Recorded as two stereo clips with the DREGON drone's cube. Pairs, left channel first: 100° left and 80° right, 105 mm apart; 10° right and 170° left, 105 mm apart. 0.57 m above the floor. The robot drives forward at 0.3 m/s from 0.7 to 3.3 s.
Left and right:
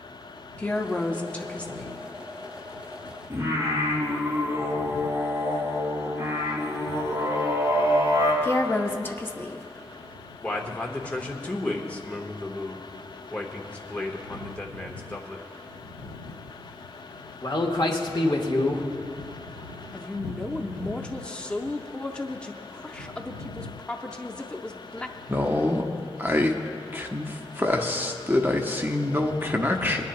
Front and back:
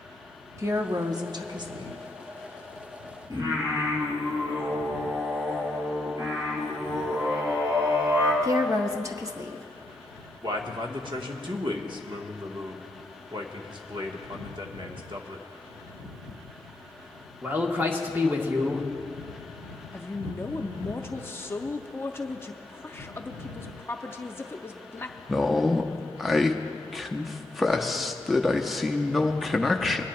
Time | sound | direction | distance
0.6 | a woman speaking | 160° left | 0.7 m
3.3 | singing | 140° right | 3 m
8.4 | a woman speaking | 145° left | 0.7 m
10.4 | a man speaking | 170° left | 1.1 m
17.4 | a man speaking | 105° left | 1.1 m
19.9 | a woman speaking | 30° left | 0.6 m
25.3 | a man speaking | 105° right | 0.7 m